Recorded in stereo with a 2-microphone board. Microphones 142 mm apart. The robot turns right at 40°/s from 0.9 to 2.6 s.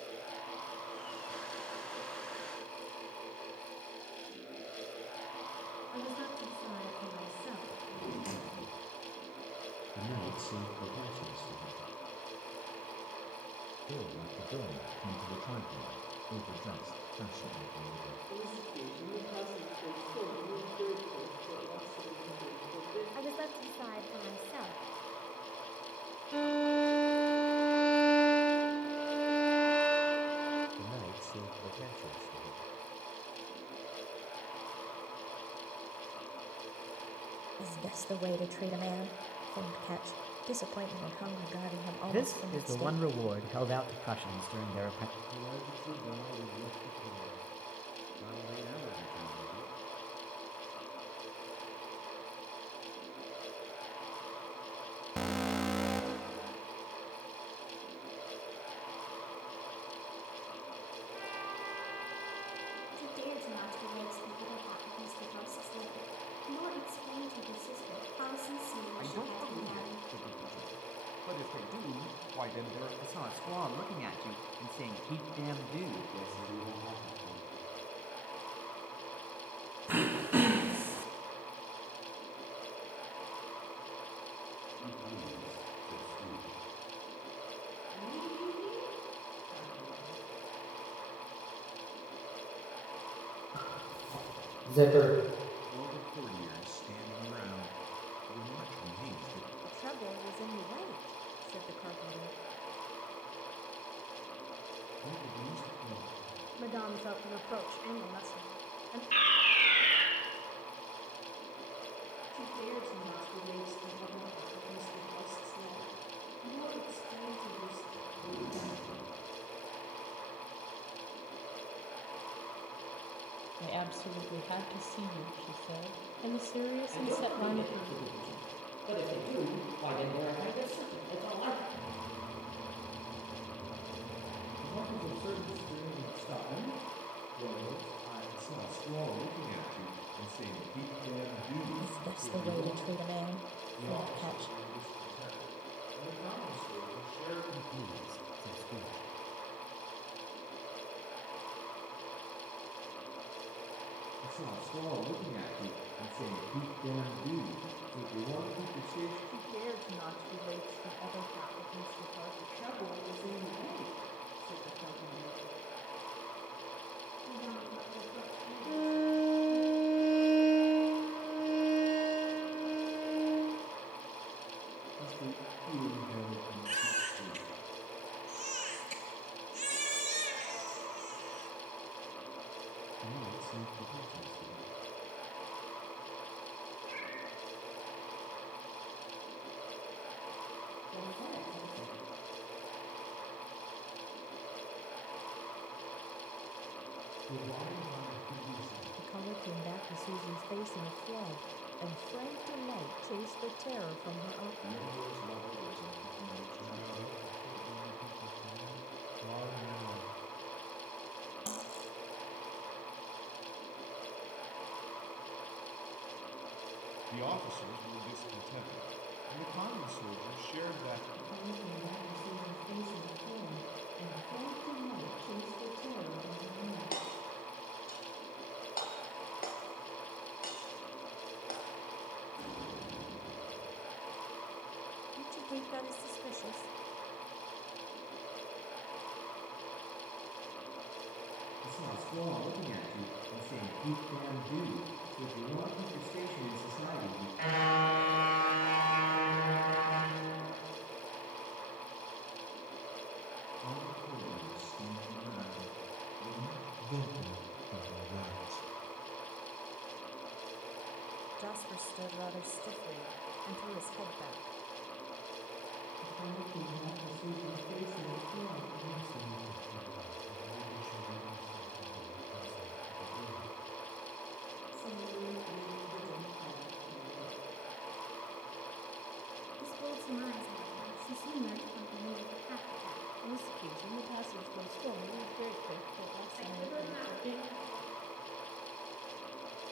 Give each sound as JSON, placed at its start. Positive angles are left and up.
{"t": 5.9, "sound": "a woman speaking", "side_deg": -10, "distance_m": 5.0}
{"t": 7.7, "sound": "a drawer", "side_deg": 65, "distance_m": 1.5}
{"t": 9.9, "sound": "a man speaking", "side_deg": 40, "distance_m": 3.5}
{"t": 13.9, "sound": "a man speaking", "side_deg": 25, "distance_m": 1.5}
{"t": 18.3, "sound": "a woman speaking", "side_deg": 15, "distance_m": 7.5}
{"t": 23.1, "sound": "a woman speaking", "side_deg": -10, "distance_m": 1.2}
{"t": 26.3, "sound": "a violin", "side_deg": 10, "distance_m": 0.8}
{"t": 30.8, "sound": "a man speaking", "side_deg": 15, "distance_m": 1.0}
{"t": 37.6, "sound": "a woman speaking", "side_deg": -20, "distance_m": 1.0}
{"t": 42.1, "sound": "a man speaking", "side_deg": -10, "distance_m": 0.9}
{"t": 45.2, "sound": "a man speaking", "side_deg": -10, "distance_m": 4.5}
{"t": 48.2, "sound": "a man speaking", "side_deg": -15, "distance_m": 2.5}
{"t": 55.2, "sound": "an alarm", "side_deg": 5, "distance_m": 0.8}
{"t": 61.1, "sound": "a trumpet", "side_deg": -10, "distance_m": 6.0}
{"t": 63.0, "sound": "a woman speaking", "side_deg": 40, "distance_m": 3.5}
{"t": 69.0, "sound": "a man speaking", "side_deg": -25, "distance_m": 1.8}
{"t": 73.0, "sound": "a woman speaking", "side_deg": -10, "distance_m": 2.0}
{"t": 76.1, "sound": "a man speaking", "side_deg": -10, "distance_m": 8.5}
{"t": 79.9, "sound": "throat clearing", "side_deg": -15, "distance_m": 1.5}
{"t": 84.8, "sound": "a man speaking", "side_deg": 10, "distance_m": 9.0}
{"t": 87.9, "sound": "a woman speaking", "side_deg": 60, "distance_m": 9.5}
{"t": 93.5, "sound": "a zipper", "side_deg": 30, "distance_m": 7.5}
{"t": 95.7, "sound": "a man speaking", "side_deg": -5, "distance_m": 3.5}
{"t": 99.6, "sound": "a woman speaking", "side_deg": 20, "distance_m": 1.0}
{"t": 105.0, "sound": "a man speaking", "side_deg": 50, "distance_m": 4.0}
{"t": 106.6, "sound": "a woman speaking", "side_deg": -15, "distance_m": 1.1}
{"t": 109.1, "sound": "a fire alarm", "side_deg": 60, "distance_m": 4.0}
{"t": 112.3, "sound": "a woman speaking", "side_deg": 60, "distance_m": 6.0}
{"t": 117.9, "sound": "a drawer", "side_deg": 55, "distance_m": 9.5}
{"t": 123.6, "sound": "a woman speaking", "side_deg": 45, "distance_m": 1.5}
{"t": 126.9, "sound": "a man speaking", "side_deg": 55, "distance_m": 7.5}
{"t": 131.7, "sound": "a microwave", "side_deg": -20, "distance_m": 8.0}
{"t": 134.6, "sound": "a man speaking", "side_deg": 15, "distance_m": 5.5}
{"t": 138.3, "sound": "a woman speaking", "side_deg": 65, "distance_m": 4.5}
{"t": 141.8, "sound": "a woman speaking", "side_deg": -35, "distance_m": 1.1}
{"t": 143.8, "sound": "a man speaking", "side_deg": 35, "distance_m": 8.5}
{"t": 147.5, "sound": "a man speaking", "side_deg": -25, "distance_m": 3.0}
{"t": 154.2, "sound": "a woman speaking", "side_deg": 10, "distance_m": 4.0}
{"t": 159.3, "sound": "a woman speaking", "side_deg": -10, "distance_m": 1.7}
{"t": 162.4, "sound": "a woman speaking", "side_deg": 10, "distance_m": 6.5}
{"t": 167.3, "sound": "a woman speaking", "side_deg": 35, "distance_m": 3.5}
{"t": 168.7, "sound": "a violin", "side_deg": 60, "distance_m": 4.5}
{"t": 175.0, "sound": "a man speaking", "side_deg": 25, "distance_m": 5.0}
{"t": 176.7, "sound": "a baby crying", "side_deg": -55, "distance_m": 3.0}
{"t": 183.0, "sound": "a man speaking", "side_deg": 35, "distance_m": 2.5}
{"t": 186.8, "sound": "a cat meowing", "side_deg": -55, "distance_m": 3.5}
{"t": 190.9, "sound": "a woman speaking", "side_deg": 60, "distance_m": 7.0}
{"t": 197.3, "sound": "a man speaking", "side_deg": 65, "distance_m": 5.0}
{"t": 199.0, "sound": "a woman speaking", "side_deg": 20, "distance_m": 1.0}
{"t": 204.6, "sound": "a man speaking", "side_deg": 0, "distance_m": 7.0}
{"t": 206.6, "sound": "a man speaking", "side_deg": -60, "distance_m": 2.0}
{"t": 211.5, "sound": "cutlery clinking", "side_deg": 40, "distance_m": 0.9}
{"t": 217.1, "sound": "a man speaking", "side_deg": -60, "distance_m": 2.0}
{"t": 221.2, "sound": "a woman speaking", "side_deg": 50, "distance_m": 6.0}
{"t": 226.9, "sound": "hammering", "side_deg": 85, "distance_m": 3.0}
{"t": 232.4, "sound": "an explosion", "side_deg": 20, "distance_m": 9.5}
{"t": 235.2, "sound": "a woman speaking", "side_deg": 15, "distance_m": 1.3}
{"t": 241.6, "sound": "a woman speaking", "side_deg": 70, "distance_m": 4.5}
{"t": 247.4, "sound": "a car horn", "side_deg": 90, "distance_m": 6.5}
{"t": 253.6, "sound": "a man speaking", "side_deg": 40, "distance_m": 9.0}
{"t": 256.8, "sound": "a man speaking", "side_deg": -50, "distance_m": 2.5}
{"t": 261.4, "sound": "a woman speaking", "side_deg": -15, "distance_m": 1.4}
{"t": 266.0, "sound": "a woman speaking", "side_deg": 75, "distance_m": 6.5}
{"t": 268.7, "sound": "a man speaking", "side_deg": 60, "distance_m": 6.0}
{"t": 274.7, "sound": "a woman speaking", "side_deg": 40, "distance_m": 8.0}
{"t": 279.6, "sound": "a woman speaking", "side_deg": -15, "distance_m": 4.0}
{"t": 283.2, "sound": "a woman speaking", "side_deg": -55, "distance_m": 1.7}
{"t": 286.4, "sound": "a woman speaking", "side_deg": 10, "distance_m": 7.0}